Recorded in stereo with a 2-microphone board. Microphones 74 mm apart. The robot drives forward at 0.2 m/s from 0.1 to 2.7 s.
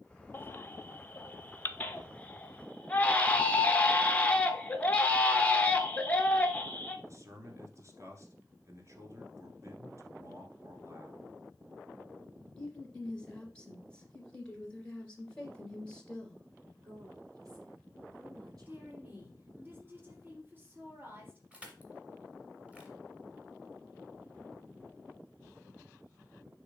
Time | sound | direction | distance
0.3 | a baby crying | 30° left (ahead or behind) | 0.5 m
7.1 | a man speaking | 45° right (ahead or behind) | 1.8 m
12.6 | a woman speaking | 15° left (ahead or behind) | 2 m
16.8 | a woman speaking | 55° right (ahead or behind) | 4 m
18.6 | a woman speaking | 25° right (ahead or behind) | 3 m
21.5 | crushing | 15° right (ahead or behind) | 1.6 m